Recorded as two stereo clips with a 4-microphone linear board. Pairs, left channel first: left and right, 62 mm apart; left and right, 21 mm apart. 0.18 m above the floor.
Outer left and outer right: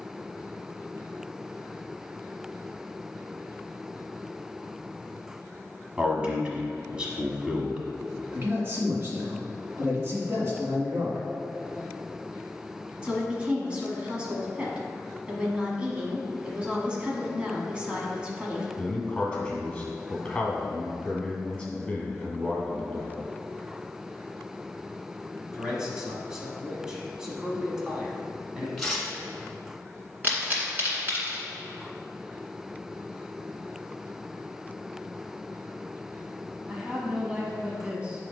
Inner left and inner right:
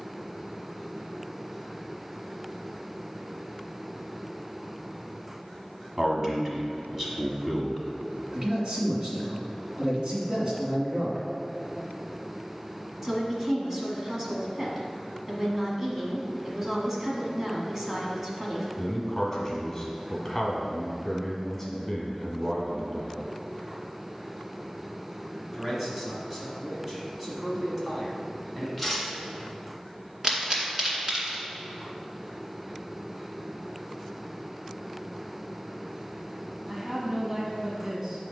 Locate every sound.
6.0 s a man speaking: 15° right (ahead or behind), 1.1 m
8.3 s a man speaking: 40° right (ahead or behind), 2 m
13.0 s a woman speaking: 15° right (ahead or behind), 1.4 m
18.8 s a man speaking: 15° left (ahead or behind), 1.6 m
25.5 s a man speaking: 10° right (ahead or behind), 1.0 m
28.8 s tearing paper: centre (ahead or behind), 1.7 m
30.2 s a pop: 30° right (ahead or behind), 2 m
36.7 s a woman speaking: 20° right (ahead or behind), 1.1 m